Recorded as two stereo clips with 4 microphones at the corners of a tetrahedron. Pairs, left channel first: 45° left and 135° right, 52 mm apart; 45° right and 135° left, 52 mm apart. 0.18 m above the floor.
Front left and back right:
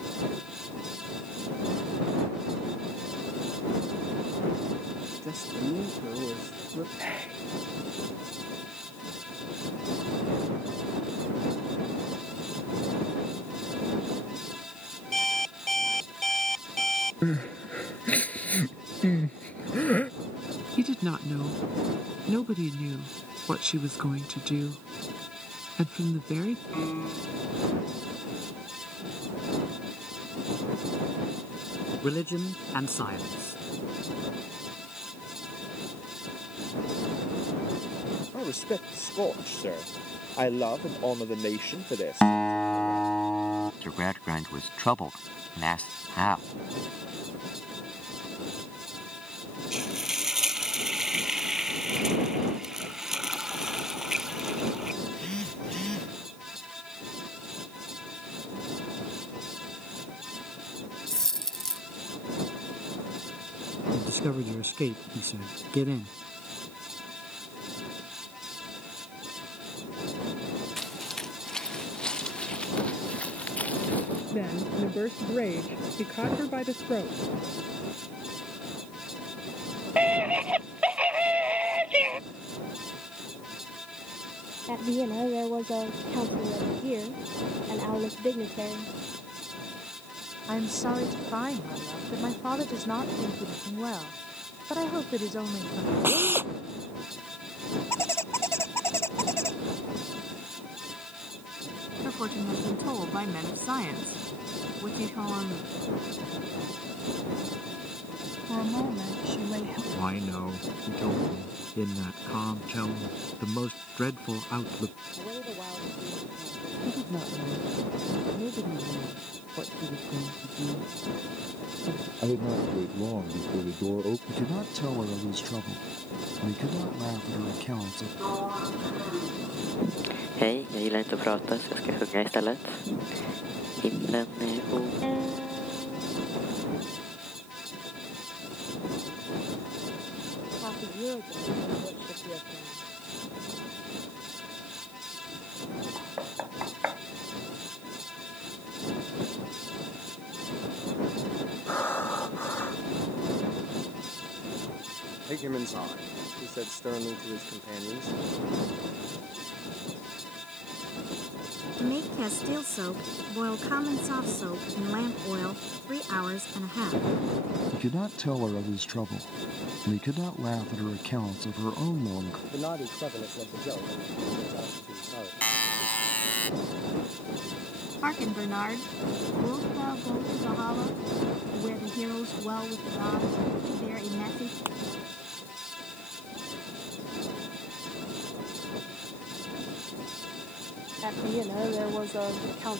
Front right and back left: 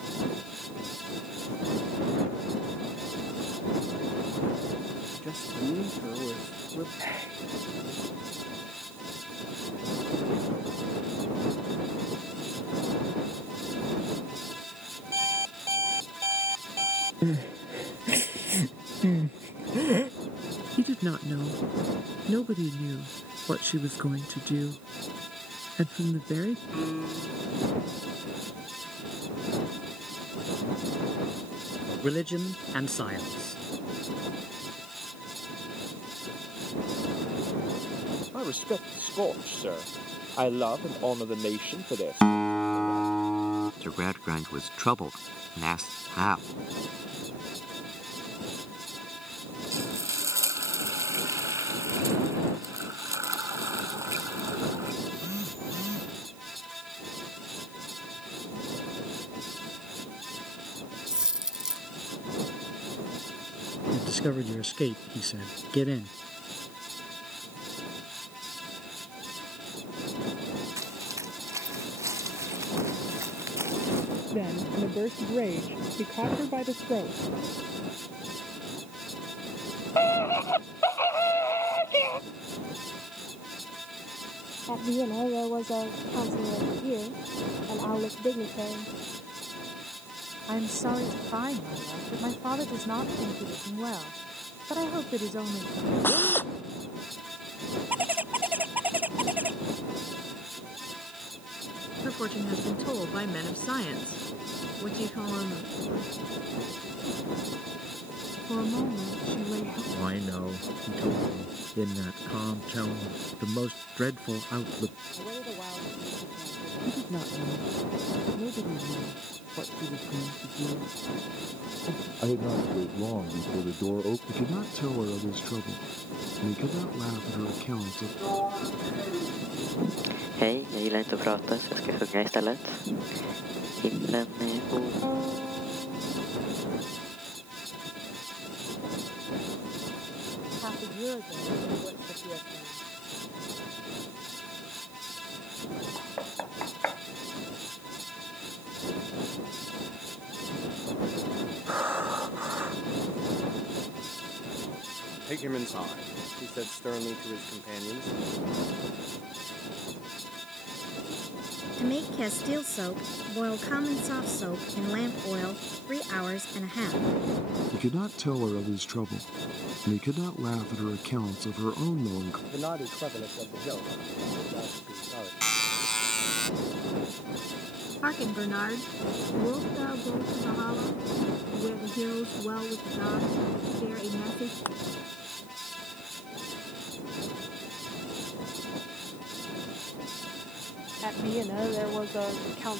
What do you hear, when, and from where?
5.2 s a man speaking: 125° right
7.0 s whispering: 165° left
15.1 s an alarm clock: 130° left
17.2 s crying: 105° left
20.8 s a woman speaking: 155° left
26.7 s a piano: 40° left
32.0 s a man speaking: 30° left
38.3 s a man speaking: 75° left
42.2 s a guitar: 10° left
43.8 s a man speaking: 70° left
49.7 s frying: 145° left
55.0 s a phone buzzing: 125° left
61.1 s a dropped coin: 105° left
63.9 s a man speaking: 120° right
70.8 s footsteps: 130° left; by 74.2 s 105° left
74.3 s a woman speaking: 100° left
76.2 s a thud: 160° right
80.0 s a scream: 70° right
84.7 s a woman speaking: 75° right
90.5 s a woman speaking: 140° left
96.0 s a drill: 90° right
97.9 s a bird: 80° left
102.0 s a woman speaking: 100° right
108.5 s a woman speaking: 70° right
109.9 s a man speaking: 95° left
115.2 s a woman speaking: 90° right
116.8 s a woman speaking: 90° right
122.2 s a man speaking: 110° right
124.3 s a man speaking: 30° right
128.2 s a sliding door: 80° right
129.8 s singing: 95° left
135.0 s a guitar: 140° left
140.6 s a woman speaking: 100° left
145.9 s knocking: 90° right
151.7 s breathing: 90° left
155.2 s a man speaking: 125° right
161.8 s a woman speaking: 130° right
167.7 s a man speaking: 35° left
172.5 s a man speaking: 75° left
175.4 s a buzzer: 25° left
178.0 s a woman speaking: 15° right
184.7 s crushing: 90° right
191.0 s a woman speaking: 160° right